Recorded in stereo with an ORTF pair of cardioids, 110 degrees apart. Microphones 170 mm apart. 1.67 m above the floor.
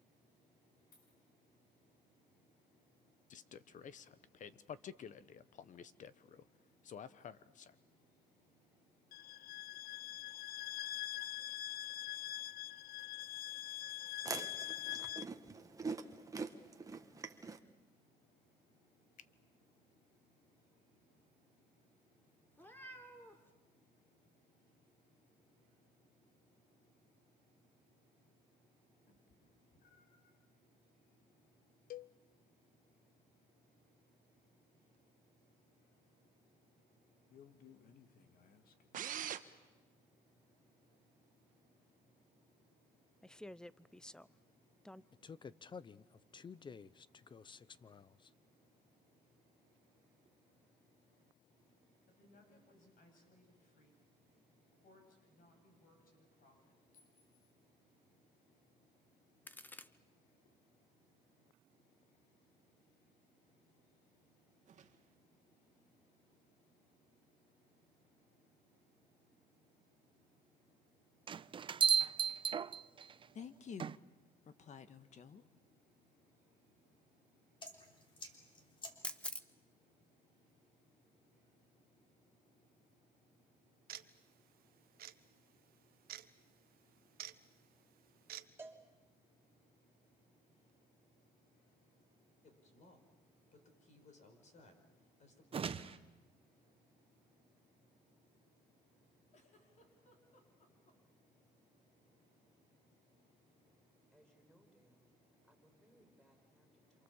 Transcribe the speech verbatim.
Sister Teresa depends particularly upon Miss Devereux, so I've heard, sir. He'll do anything I ask. I feared it would be so. Don- it took a tugging of two days to go six miles. But the Nugget was an isolated freak. Ports could not be worked into profit. Thank you, replied Ojo. It was locked, but the key was outside, as the As you know, Dale, I'm a very bad hand at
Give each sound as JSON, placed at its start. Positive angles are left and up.
{"t": 0.9, "sound": "a dropped coin", "azimuth_deg": 55, "distance_m": 7.5}
{"t": 3.3, "sound": "a man speaking", "azimuth_deg": 50, "distance_m": 1.1}
{"t": 9.1, "sound": "a violin", "azimuth_deg": 65, "distance_m": 0.5}
{"t": 14.2, "sound": "chewing", "azimuth_deg": -20, "distance_m": 1.5}
{"t": 19.2, "sound": "a finger snap", "azimuth_deg": 50, "distance_m": 0.9}
{"t": 22.5, "sound": "a cat meowing", "azimuth_deg": 10, "distance_m": 3.0}
{"t": 29.1, "sound": "a cat meowing", "azimuth_deg": 60, "distance_m": 4.0}
{"t": 31.9, "sound": "a cowbell", "azimuth_deg": 55, "distance_m": 0.5}
{"t": 37.3, "sound": "a man speaking", "azimuth_deg": 60, "distance_m": 2.5}
{"t": 38.9, "sound": "a drill", "azimuth_deg": -55, "distance_m": 1.3}
{"t": 43.2, "sound": "a woman speaking", "azimuth_deg": 5, "distance_m": 0.6}
{"t": 45.1, "sound": "a man speaking", "azimuth_deg": 30, "distance_m": 0.7}
{"t": 52.1, "sound": "a woman speaking", "azimuth_deg": 55, "distance_m": 8.5}
{"t": 56.9, "sound": "a clink", "azimuth_deg": 55, "distance_m": 6.0}
{"t": 59.5, "sound": "a crack", "azimuth_deg": 10, "distance_m": 0.8}
{"t": 64.7, "sound": "a whoosh", "azimuth_deg": -45, "distance_m": 2.0}
{"t": 71.3, "sound": "a bell", "azimuth_deg": -30, "distance_m": 0.5}
{"t": 73.3, "sound": "a woman speaking", "azimuth_deg": 45, "distance_m": 1.5}
{"t": 77.6, "sound": "dripping", "azimuth_deg": 30, "distance_m": 3.5}
{"t": 79.0, "sound": "a camera shutter", "azimuth_deg": 5, "distance_m": 1.0}
{"t": 83.9, "sound": "ticking", "azimuth_deg": -60, "distance_m": 1.1}
{"t": 88.6, "sound": "a cowbell", "azimuth_deg": -15, "distance_m": 3.0}
{"t": 92.4, "sound": "a woman speaking", "azimuth_deg": 45, "distance_m": 5.5}
{"t": 95.5, "sound": "a whoosh", "azimuth_deg": -35, "distance_m": 1.1}
{"t": 99.3, "sound": "a giggle", "azimuth_deg": 45, "distance_m": 5.0}
{"t": 104.1, "sound": "a woman speaking", "azimuth_deg": 0, "distance_m": 7.5}